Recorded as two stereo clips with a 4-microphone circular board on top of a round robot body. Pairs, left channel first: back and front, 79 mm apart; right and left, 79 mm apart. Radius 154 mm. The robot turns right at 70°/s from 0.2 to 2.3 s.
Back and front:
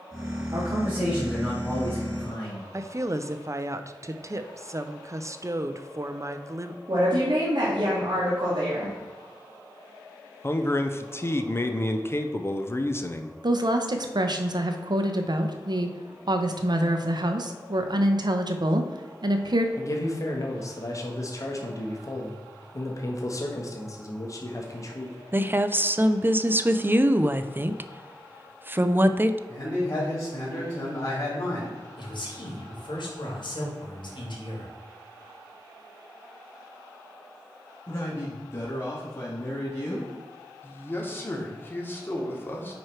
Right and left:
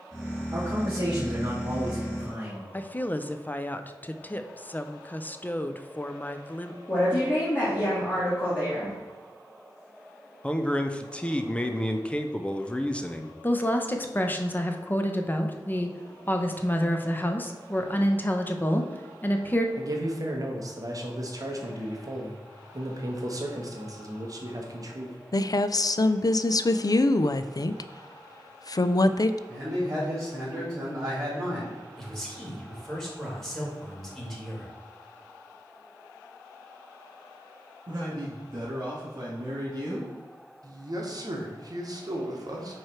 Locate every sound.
0.5 s a man speaking: 40° left, 2.5 m; by 2.6 s 165° left, 2.5 m
2.7 s a woman speaking: 30° right, 0.7 m
6.9 s a woman speaking: 30° right, 2.0 m
10.4 s a man speaking: 155° right, 0.7 m
13.4 s a woman speaking: 25° right, 0.8 m
19.8 s a man speaking: 130° left, 1.2 m
25.3 s a woman speaking: 60° right, 0.5 m
29.5 s a man speaking: 130° left, 3 m
32.0 s a man speaking: 175° right, 2.5 m
37.9 s a man speaking: 120° left, 3 m
40.6 s a man speaking: 120° left, 1.5 m